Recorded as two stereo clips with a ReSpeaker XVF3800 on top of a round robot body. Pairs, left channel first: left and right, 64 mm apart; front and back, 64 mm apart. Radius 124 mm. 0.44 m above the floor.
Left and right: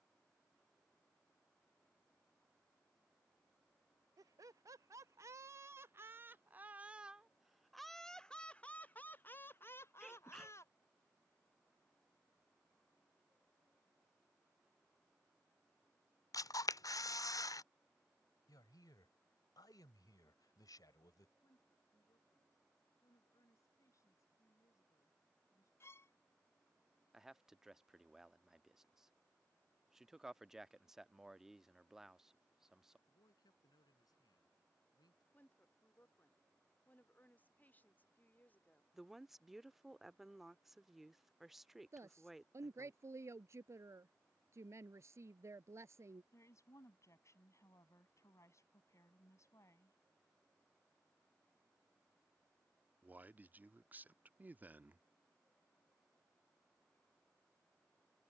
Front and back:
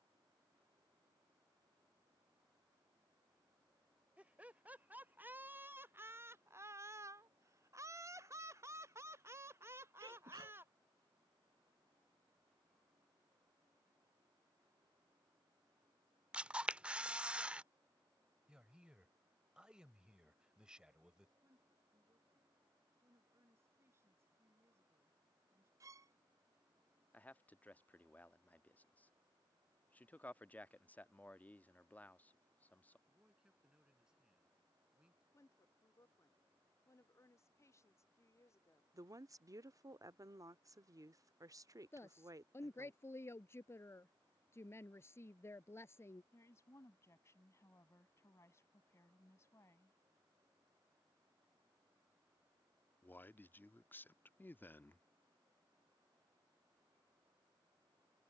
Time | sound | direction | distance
4.2 | laughter | 110° right | ?
10.0 | a sneeze | 175° left | ?
16.3 | a camera shutter | 110° left | ?
18.5 | a man speaking | 105° left | ?
21.4 | a woman speaking | 130° left | ?
25.8 | a violin | 140° left | ?
27.1 | a man speaking | 15° right | ?
33.1 | a man speaking | 100° left | ?
35.3 | a woman speaking | 30° left | ?
38.9 | a woman speaking | straight behind | ?
41.9 | a woman speaking | 50° right | ?
46.3 | a woman speaking | 50° left | ?
53.0 | a man speaking | 40° right | ?